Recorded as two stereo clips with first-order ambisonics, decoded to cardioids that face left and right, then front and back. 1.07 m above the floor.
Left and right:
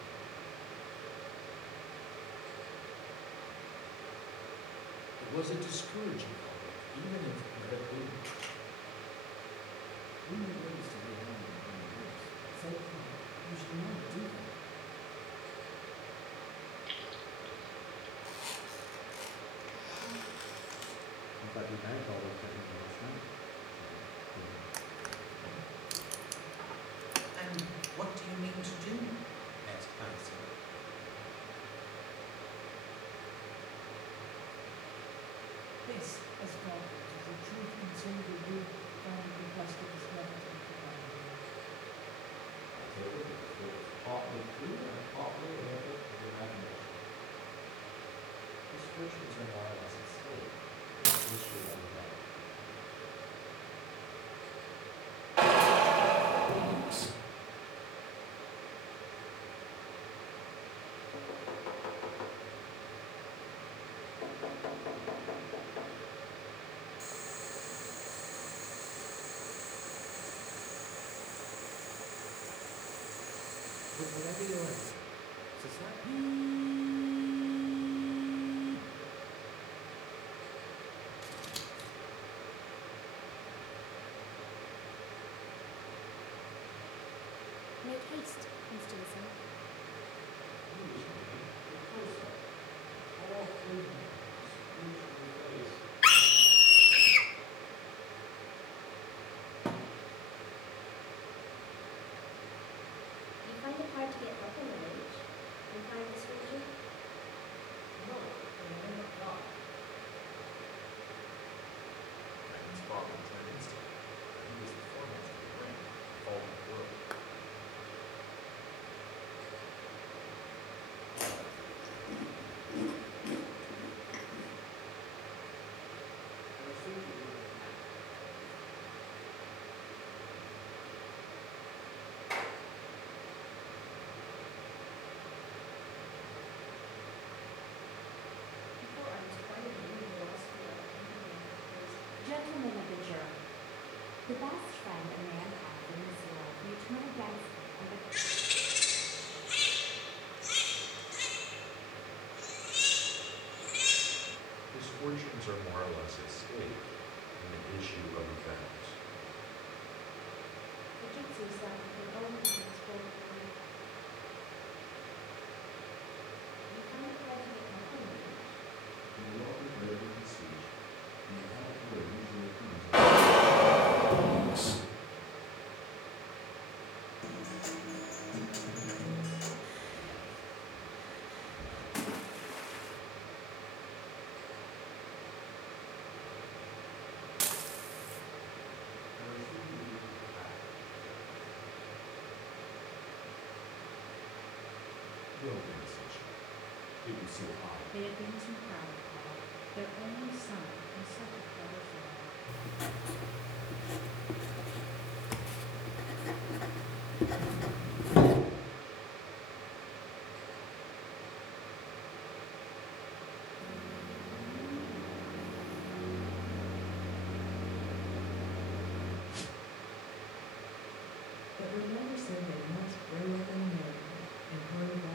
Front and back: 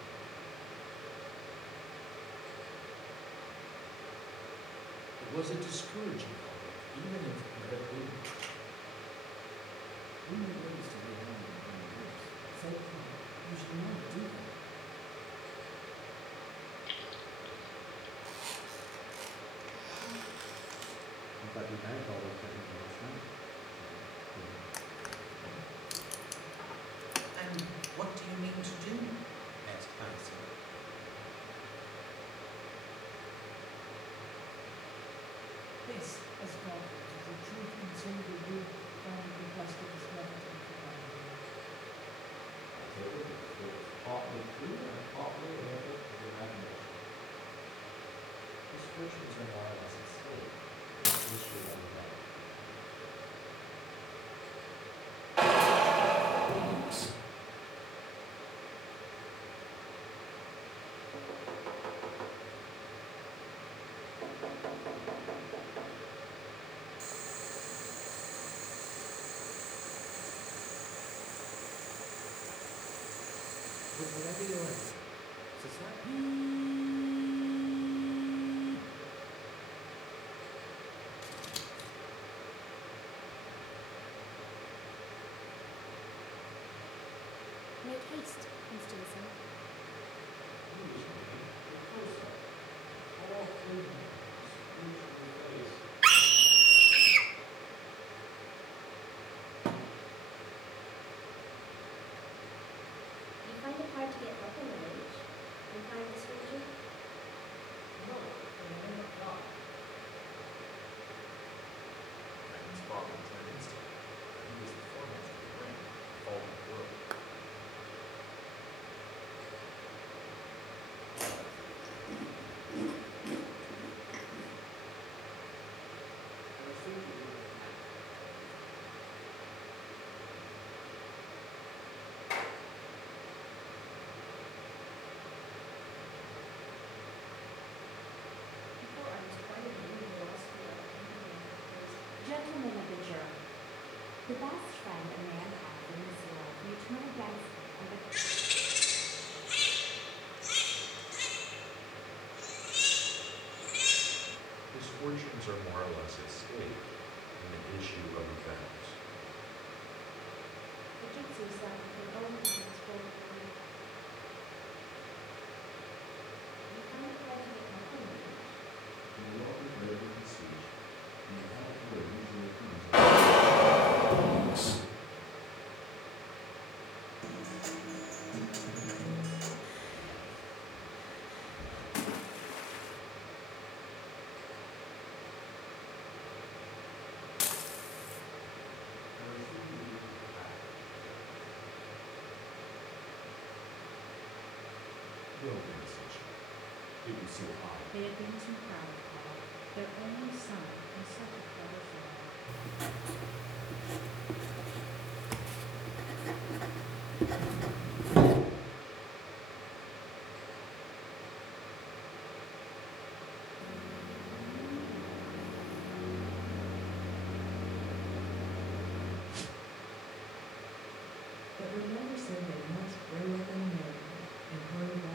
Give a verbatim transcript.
It was a discouraging outlook, even if you had believed. We were raised to be humble and grace. So you should not do that. But you can't always get into this now. And what do you mean to do? Asked Harrison. This has gone to the truth concealed in you, found in the plastic is never to be provided. I told you it was partly true and partly an effort of imagination. Misfortunes are more or less at stake. History of the day. But whatever you like, society. Make haste, Mister Wilson. Do you find it hard to get help in the village? Do you find a stranger? No, I am not. Magnus father turned instant. He was the foremost of the rank, all in the world. Gentlemen of the jury, the best friend a man has in this world may turn against him and the misfortunes are more or less at stake in the issue of events. The Jitsu son can only be spoken for. You find it hard to get help in the village. In the local American siege, the help where usually comes out. It was so high. They had been too proud of Paul, their only son, and such a clever But remember, said they must grow up in America and hurry back.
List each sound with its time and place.
5.2 s a man speaking: 100° left, 1.9 m
8.2 s a camera shutter: straight behind, 3.5 m
10.2 s a man speaking: 170° left, 4.5 m
16.9 s keys jangling: 10° right, 1.5 m
18.2 s a squeak: 130° left, 1.8 m
21.4 s a man speaking: 95° left, 1.2 m
24.7 s crushing: 70° right, 0.6 m
27.4 s a man speaking: 155° right, 2.5 m
35.9 s a man speaking: 95° right, 1.4 m
42.7 s a man speaking: 55° left, 4 m
48.7 s a man speaking: 20° left, 6 m
51.0 s dishes clattering: 70° right, 0.6 m
55.4 s a drill: 110° right, 2.5 m
61.1 s knocking: 120° left, 0.9 m
67.0 s boiling: 170° right, 0.6 m
73.9 s a man speaking: 100° right, 1.2 m
76.0 s a phone buzzing: 120° right, 0.9 m
81.2 s scissors: 10° left, 1.1 m
87.8 s a woman speaking: 60° left, 0.6 m
90.7 s a man speaking: 20° right, 6.5 m
96.0 s a scream: 130° left, 1.1 m
99.7 s a thud: 170° right, 0.7 m
103.4 s a woman speaking: 95° left, 2 m
108.0 s a man speaking: 25° left, 4 m
112.5 s a man speaking: 65° left, 1.8 m
117.1 s a clap: 170° left, 0.6 m
121.2 s chewing: 85° left, 3.5 m
126.6 s a man speaking: 175° right, 3.5 m
132.3 s a clap: 5° right, 3 m
138.8 s a woman speaking: 160° left, 4.5 m
142.2 s a woman speaking: 125° right, 1.4 m
148.1 s a bird: 45° left, 0.7 m
154.7 s a man speaking: 135° right, 3.5 m
161.0 s a woman speaking: 145° left, 1.5 m
162.4 s a bell: 100° left, 2.5 m
166.7 s a woman speaking: 50° left, 4.5 m
169.2 s a man speaking: 30° left, 6 m
172.9 s a drill: 25° left, 5.5 m
177.2 s a guitar: 130° left, 6 m
179.6 s whispering: 30° right, 3.5 m
181.9 s a splash: 20° left, 0.7 m
187.4 s dishes clattering: 40° right, 0.9 m
189.2 s a man speaking: 10° right, 4 m
195.4 s a man speaking: 140° left, 3 m
197.9 s a woman speaking: 165° right, 1.0 m
202.5 s writing: 130° left, 0.8 m
207.4 s a doorbell: 120° left, 2 m
213.6 s a microwave: straight ahead, 1.6 m
219.3 s a whoosh: 175° right, 0.6 m
221.6 s a woman speaking: 110° left, 3 m